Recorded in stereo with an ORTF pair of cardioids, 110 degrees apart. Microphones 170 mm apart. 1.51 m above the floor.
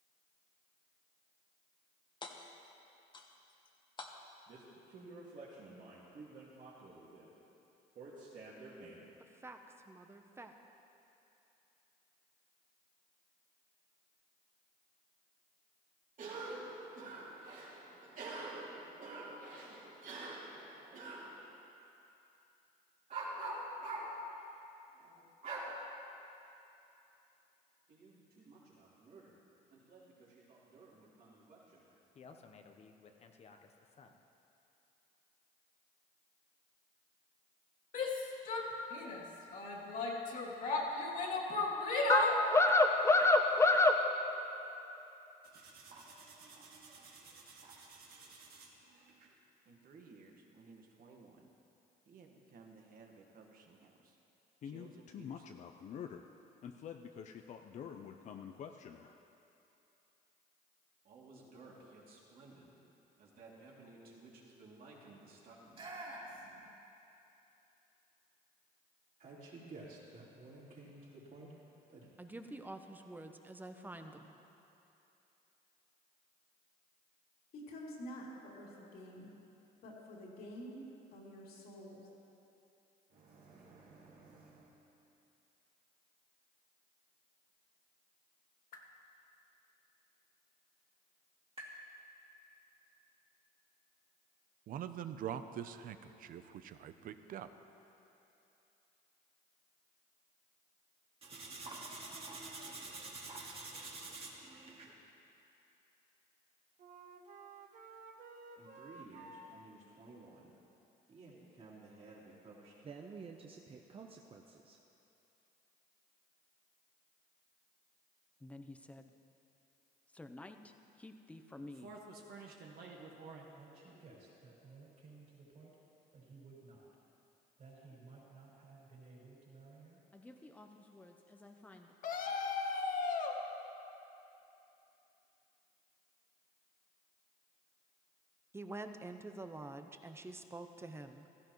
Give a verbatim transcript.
This peculiar reflection of mine proved unpopular with him, for it stabbed their pain. Facts, mother, facts. He knew too much about murder and fled because she thought Durham would come and question her. He also made a league with Antiochus the son. Mister Penis, I'd like to wrap you in a burrito! In three years, when he was twenty-one, he had become the head of a publishing house. He knew too much about murder and fled because she thought Durham would come and question her. All was dark yet splendid, as that avenue to which has been likened the stock. Had she guessed that when it came to the point that... I give the author's words as I find them. He comes not for earthly gain, but for the gain of your souls. One of them dropped this handkerchief, which I picked up. In three years, when he was twenty-one, he had become the head of a publishing. Then we anticipate consequences. And then he said, Sir Knight, keep thee from me. The fourth was furnished and lighted with wine. She guessed that when it came to the point that he would not, that he might not have been able to marry her. I give the author's words as I find them. He went into the lodge, and she spoke to him.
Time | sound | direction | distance
2.2 | hammering | 25° left | 1.1 m
4.5 | a man speaking | 50° right | 2 m
9.2 | a woman speaking | 15° right | 0.7 m
16.2 | a cough | 55° right | 3 m
23.1 | a dog barking | 55° right | 4.5 m
27.9 | a man speaking | 60° right | 3.5 m
32.1 | a man speaking | 40° left | 0.9 m
37.9 | a shout | 50° left | 2.5 m
42.1 | a scream | 15° left | 1.1 m
45.4 | cutlery clinking | 70° right | 1.8 m
49.6 | a man speaking | 55° right | 1.5 m
54.6 | a man speaking | 45° left | 0.5 m
61.0 | a man speaking | 60° right | 2.5 m
65.7 | a shout | 35° right | 3.5 m
69.2 | a man speaking | 55° right | 4 m
72.2 | a woman speaking | 10° right | 0.8 m
77.5 | a woman speaking | 65° left | 3 m
83.1 | a microwave | 60° right | 2.0 m
88.7 | a whoosh | 60° left | 1.3 m
91.6 | tapping | 35° right | 2.5 m
94.7 | a man speaking | 60° right | 0.6 m
101.2 | cutlery clinking | 35° right | 1.8 m
106.8 | a flute | 55° right | 1.0 m
108.6 | a man speaking | 45° right | 3.5 m
112.8 | a man speaking | 35° right | 0.7 m
118.4 | a woman speaking | 5° left | 0.6 m
121.7 | a man speaking | 65° right | 1.5 m
123.5 | a man speaking | 50° right | 5 m
130.1 | a woman speaking | 10° left | 0.7 m
132.0 | a scream | 55° left | 1.5 m
138.5 | a woman speaking | 15° right | 0.6 m